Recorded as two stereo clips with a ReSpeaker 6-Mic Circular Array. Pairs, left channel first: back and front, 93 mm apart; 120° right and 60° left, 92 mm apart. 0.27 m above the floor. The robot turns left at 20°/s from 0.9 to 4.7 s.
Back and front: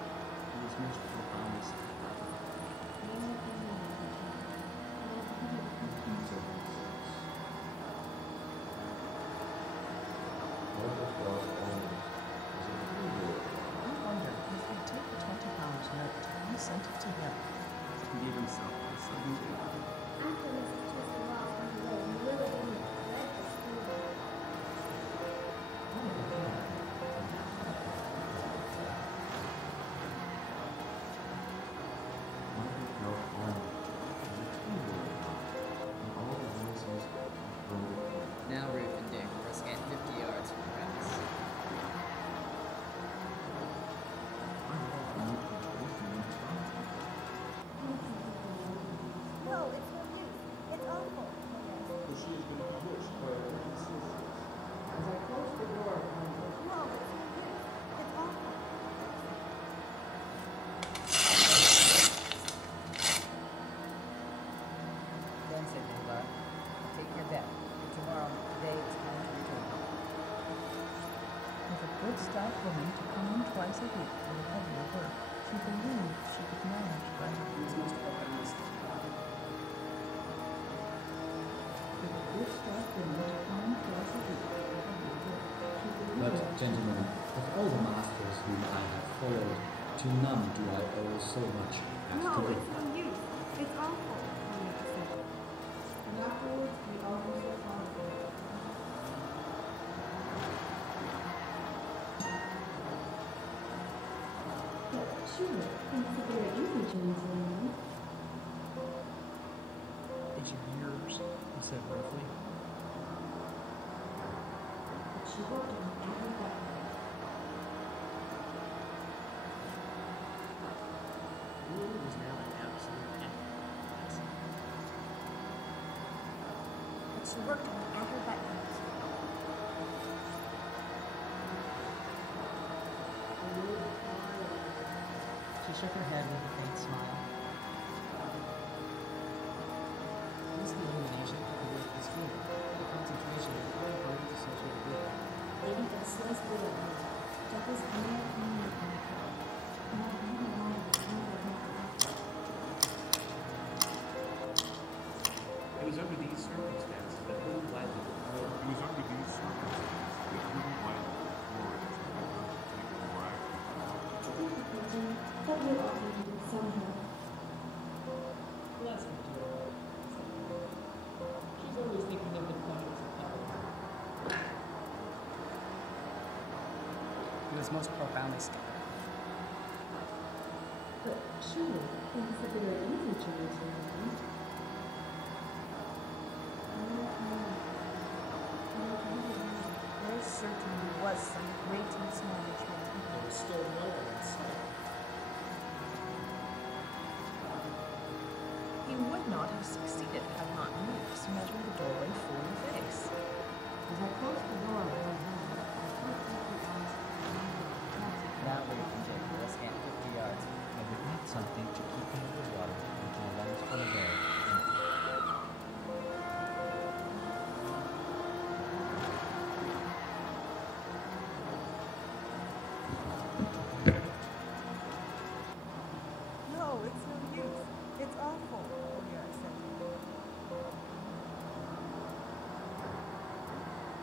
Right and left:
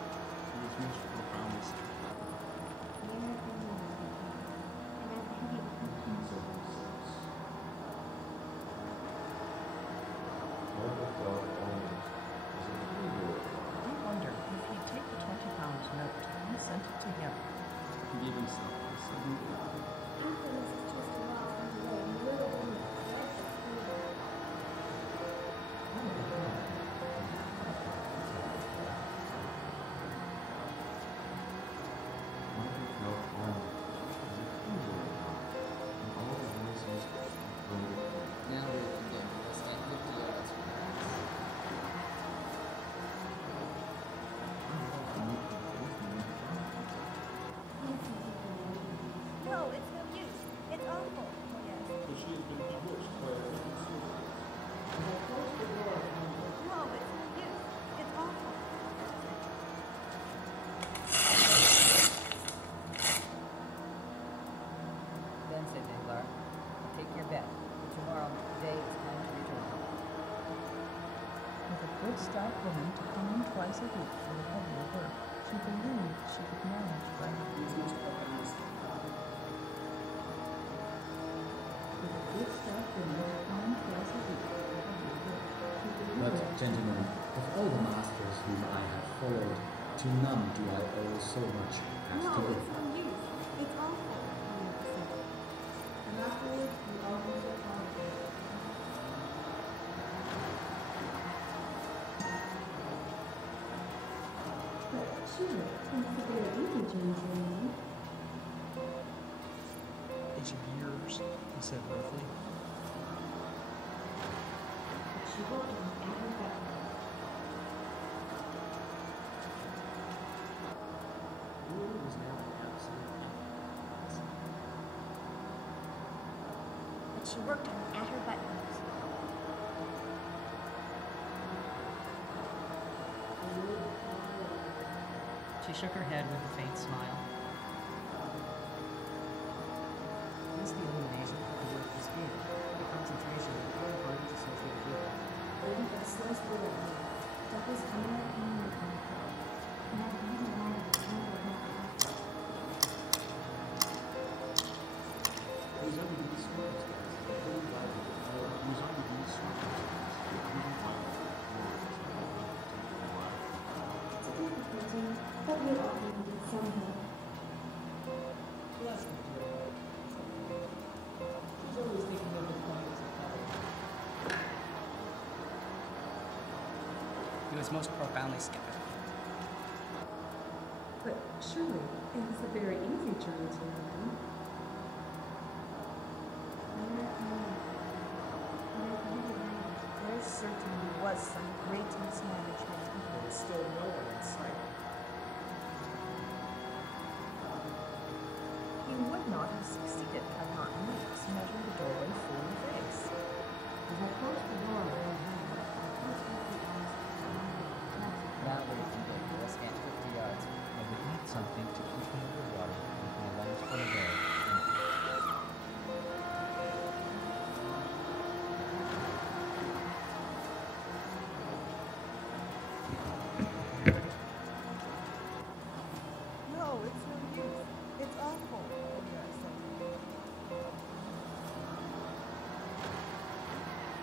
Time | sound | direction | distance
0.5 | a man speaking | 10° right | 2 m
3.0 | a woman speaking | 160° right | 3 m
5.8 | a man speaking | 35° left | 8 m
10.7 | a man speaking | 25° right | 9.5 m
13.8 | a woman speaking | 175° left | 1.9 m
18.1 | a man speaking | 120° right | 2 m
20.2 | a woman speaking | 40° left | 4.5 m
25.9 | a man speaking | 165° right | 7.5 m
32.5 | a man speaking | 145° right | 2 m
38.5 | a man speaking | 85° right | 4 m
44.7 | a man speaking | 80° left | 3.5 m
47.8 | a woman speaking | 10° right | 5.5 m
49.4 | a woman speaking | 20° right | 1.7 m
52.1 | a man speaking | 135° right | 6 m
54.9 | a woman speaking | 110° right | 8.5 m
56.6 | a woman speaking | 140° left | 2.5 m
60.8 | tearing paper | 80° right | 1.2 m
65.5 | a man speaking | 20° left | 1.7 m
71.7 | a woman speaking | 140° right | 1.4 m
77.5 | a man speaking | 50° left | 6 m
82.0 | a woman speaking | straight ahead | 5 m
86.2 | a man speaking | 25° left | 4 m
92.1 | a woman speaking | 70° left | 2.5 m
96.1 | a woman speaking | 10° left | 4.5 m
102.2 | a guitar | 175° right | 7.5 m
104.9 | a woman speaking | 10° left | 3.5 m
110.3 | a woman speaking | 50° right | 1.5 m
115.2 | a woman speaking | 20° right | 6 m
121.6 | a man speaking | 85° right | 4 m
127.2 | a woman speaking | 165° left | 1.6 m
133.4 | a woman speaking | 110° right | 4 m
135.6 | a man speaking | 30° right | 1.8 m
140.6 | a man speaking | 175° right | 3 m
145.6 | a woman speaking | 15° left | 7 m
147.9 | a woman speaking | 5° right | 3 m
150.9 | scissors | 25° left | 2 m
155.8 | a man speaking | 85° right | 5.5 m
158.6 | a man speaking | 60° left | 2.0 m
164.1 | a woman speaking | 5° right | 7.5 m
168.8 | a woman speaking | 175° right | 8 m
174.2 | a clunk | 30° right | 4.5 m
177.5 | a man speaking | 30° right | 1.3 m
181.0 | a woman speaking | 30° right | 5 m
186.8 | a woman speaking | 35° right | 3 m
190.0 | a woman speaking | 150° right | 1.3 m
193.1 | a man speaking | 175° left | 4 m
198.9 | a woman speaking | 90° right | 1.6 m
203.9 | a woman speaking | 45° left | 2.5 m
208.4 | a man speaking | 140° right | 1.1 m
210.8 | a man speaking | 60° right | 0.9 m
213.6 | a scream | 165° left | 5.5 m
216.0 | a flute | 135° right | 7.5 m
222.9 | a drawer | 145° left | 1.8 m
226.5 | a woman speaking | 135° right | 1.2 m